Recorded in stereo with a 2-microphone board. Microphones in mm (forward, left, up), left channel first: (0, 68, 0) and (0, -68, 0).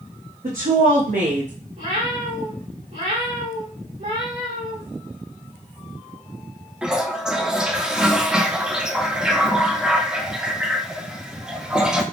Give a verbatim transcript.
The two old maids. Meow, meow, meow.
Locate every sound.
0.4 s a woman speaking: 85° right, 1.0 m; by 1.5 s 55° right (ahead or behind), 0.6 m
1.8 s a cat meowing: 60° right (ahead or behind), 2 m
6.8 s a toilet flushing: 5° right (ahead or behind), 0.6 m